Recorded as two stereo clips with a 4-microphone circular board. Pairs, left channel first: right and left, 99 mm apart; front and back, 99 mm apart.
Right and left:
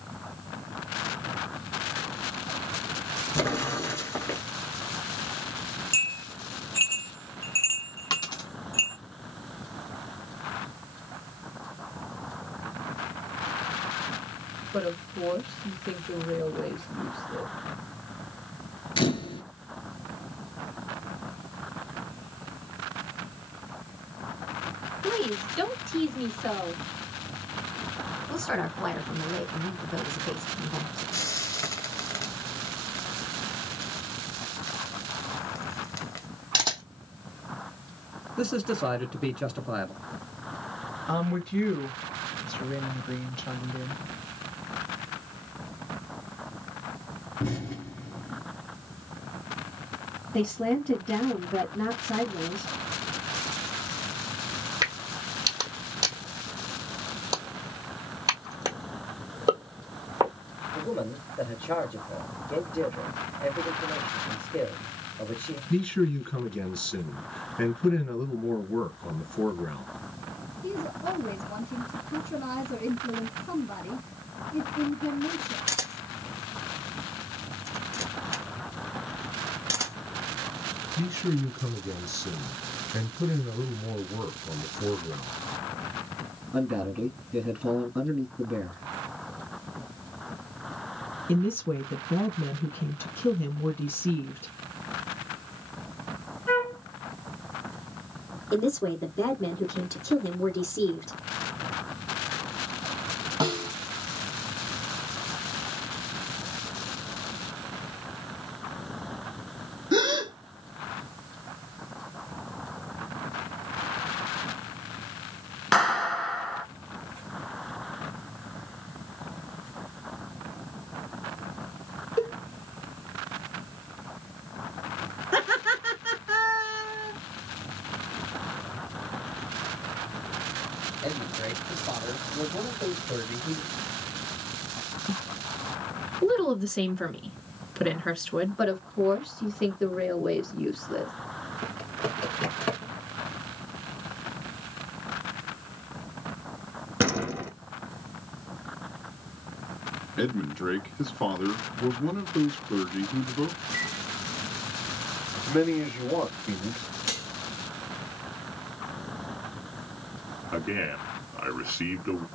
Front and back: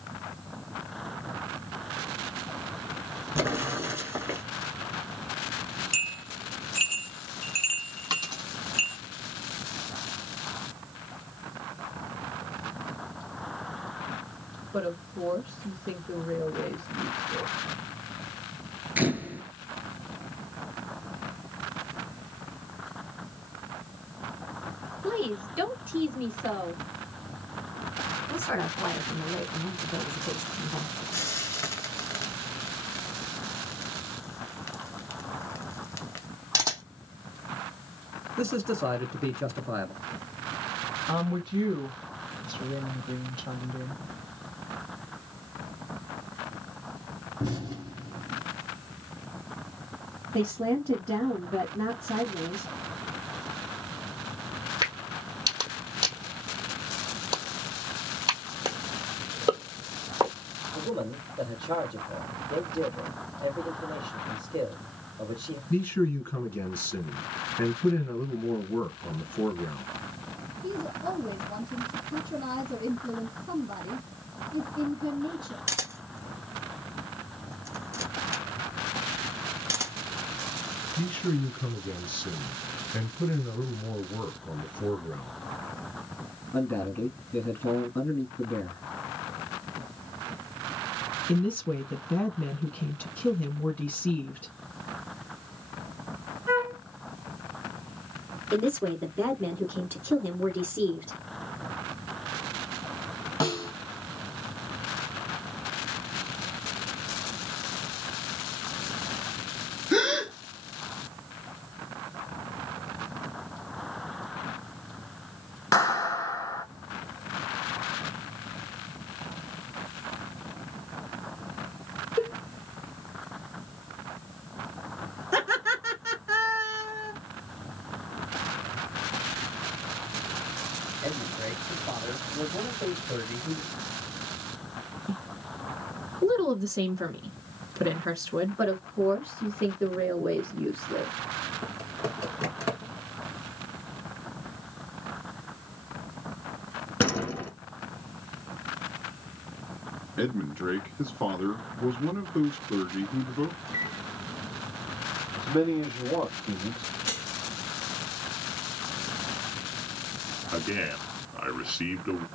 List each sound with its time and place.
3.4 s an explosion: 135° right, 1.0 m
5.9 s a bell: 80° right, 1.8 m
8.1 s a dropped coin: 135° right, 1.0 m
14.7 s a woman speaking: 170° left, 1.6 m
19.0 s a camera shutter: 110° right, 0.6 m
25.0 s a woman speaking: 175° right, 1.4 m
28.3 s a woman speaking: 15° right, 1.1 m
31.1 s frying: 50° right, 0.7 m
36.5 s a camera shutter: 130° left, 1.8 m
38.4 s a man speaking: 160° left, 1.1 m
41.1 s a woman speaking: 170° right, 2 m
47.4 s an explosion: 150° right, 2 m
50.3 s a woman speaking: 155° right, 1.8 m
54.8 s a crack: 140° left, 1.7 m
60.7 s a man speaking: 160° right, 2 m
65.7 s a man speaking: 25° right, 1.1 m
70.6 s a woman speaking: 155° right, 2.5 m
75.7 s a camera shutter: 135° left, 0.6 m
81.0 s a man speaking: 60° left, 1.7 m
86.5 s a man speaking: 30° left, 1.3 m
91.3 s a woman speaking: 55° right, 1.4 m
96.5 s a flute: 145° right, 0.6 m
98.5 s a woman speaking: 125° right, 1.6 m
103.4 s a snare drum: 50° left, 1.1 m
109.9 s a gasp: 100° left, 0.6 m
115.7 s a clap: 5° right, 0.9 m
122.2 s a cowbell: 65° right, 0.5 m
125.3 s laughter: 140° left, 1.9 m
131.0 s a man speaking: 135° left, 2.5 m
135.1 s a woman speaking: 175° right, 1.3 m
138.6 s a woman speaking: straight behind, 1.4 m
141.6 s typing on a keyboard: 155° right, 1.5 m
147.0 s a door slam: 50° left, 1.1 m
150.2 s a man speaking: straight behind, 1.1 m
153.7 s a microwave: 140° left, 2 m
155.4 s a man speaking: 165° right, 2 m
157.1 s cutlery clinking: 55° left, 0.9 m
160.5 s a man speaking: 115° left, 1.2 m